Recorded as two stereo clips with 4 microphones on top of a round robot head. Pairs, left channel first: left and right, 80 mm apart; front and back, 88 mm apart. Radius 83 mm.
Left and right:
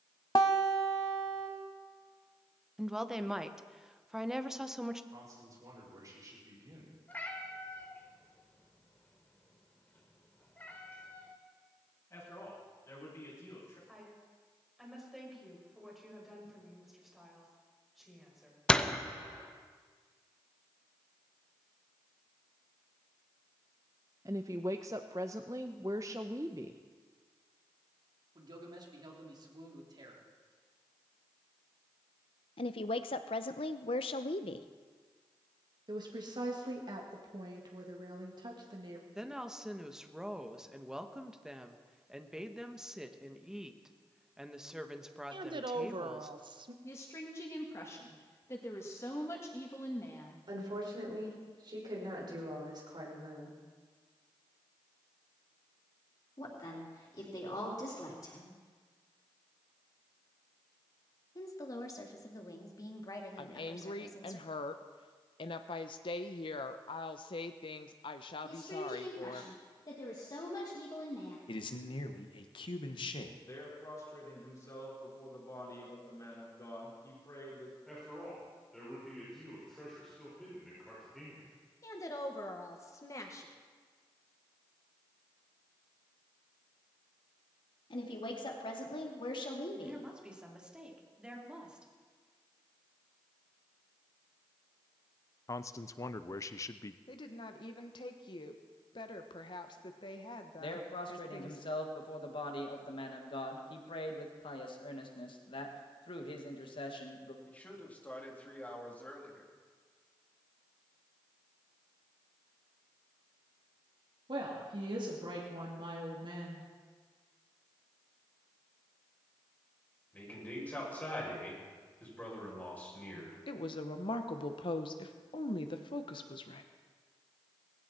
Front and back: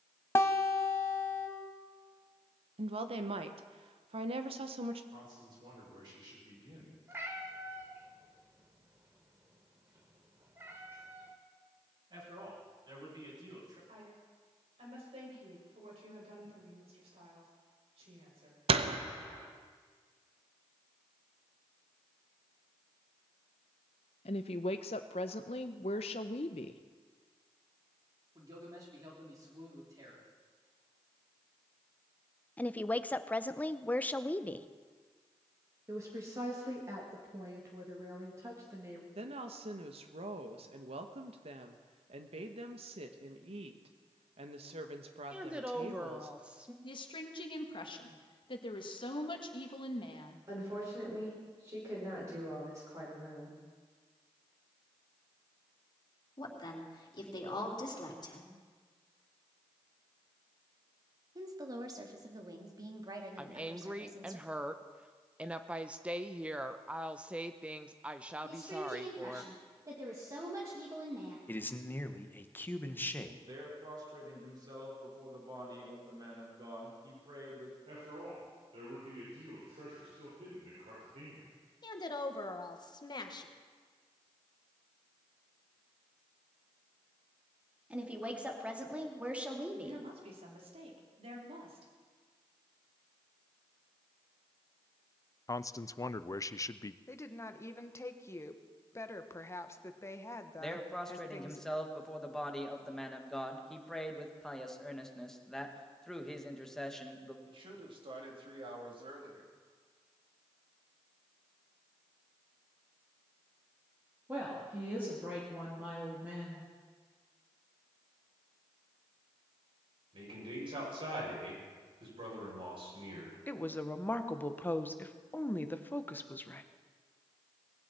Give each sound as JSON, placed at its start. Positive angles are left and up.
{"t": 0.3, "sound": "a guitar", "azimuth_deg": 45, "distance_m": 1.4}
{"t": 2.8, "sound": "a woman speaking", "azimuth_deg": -175, "distance_m": 1.1}
{"t": 5.1, "sound": "a man speaking", "azimuth_deg": -135, "distance_m": 6.5}
{"t": 7.1, "sound": "a cat meowing", "azimuth_deg": 140, "distance_m": 1.1}
{"t": 12.1, "sound": "a man speaking", "azimuth_deg": 145, "distance_m": 9.0}
{"t": 13.9, "sound": "a woman speaking", "azimuth_deg": -175, "distance_m": 6.0}
{"t": 18.7, "sound": "a door slam", "azimuth_deg": 170, "distance_m": 0.9}
{"t": 24.2, "sound": "a woman speaking", "azimuth_deg": -25, "distance_m": 0.7}
{"t": 28.4, "sound": "a man speaking", "azimuth_deg": -120, "distance_m": 3.5}
{"t": 32.6, "sound": "a woman speaking", "azimuth_deg": 75, "distance_m": 0.7}
{"t": 35.9, "sound": "a woman speaking", "azimuth_deg": -120, "distance_m": 2.5}
{"t": 39.1, "sound": "a woman speaking", "azimuth_deg": -175, "distance_m": 1.3}
{"t": 45.3, "sound": "a woman speaking", "azimuth_deg": -100, "distance_m": 1.4}
{"t": 46.8, "sound": "a woman speaking", "azimuth_deg": 25, "distance_m": 1.8}
{"t": 50.5, "sound": "a woman speaking", "azimuth_deg": -115, "distance_m": 5.5}
{"t": 56.4, "sound": "a woman speaking", "azimuth_deg": 40, "distance_m": 3.5}
{"t": 61.4, "sound": "a woman speaking", "azimuth_deg": 135, "distance_m": 2.5}
{"t": 63.4, "sound": "a woman speaking", "azimuth_deg": 105, "distance_m": 0.6}
{"t": 68.4, "sound": "a woman speaking", "azimuth_deg": 125, "distance_m": 2.5}
{"t": 71.5, "sound": "a man speaking", "azimuth_deg": 70, "distance_m": 1.3}
{"t": 73.5, "sound": "a man speaking", "azimuth_deg": 140, "distance_m": 5.0}
{"t": 77.8, "sound": "a man speaking", "azimuth_deg": 175, "distance_m": 5.5}
{"t": 81.8, "sound": "a woman speaking", "azimuth_deg": 35, "distance_m": 1.7}
{"t": 87.9, "sound": "a woman speaking", "azimuth_deg": 105, "distance_m": 2.5}
{"t": 89.8, "sound": "a woman speaking", "azimuth_deg": -170, "distance_m": 3.5}
{"t": 95.5, "sound": "a man speaking", "azimuth_deg": 45, "distance_m": 0.6}
{"t": 97.1, "sound": "a woman speaking", "azimuth_deg": 60, "distance_m": 1.3}
{"t": 100.6, "sound": "a man speaking", "azimuth_deg": 85, "distance_m": 2.0}
{"t": 107.5, "sound": "a man speaking", "azimuth_deg": 160, "distance_m": 3.5}
{"t": 114.3, "sound": "a woman speaking", "azimuth_deg": -105, "distance_m": 3.0}
{"t": 120.1, "sound": "a man speaking", "azimuth_deg": 160, "distance_m": 7.5}
{"t": 123.5, "sound": "a woman speaking", "azimuth_deg": 70, "distance_m": 1.2}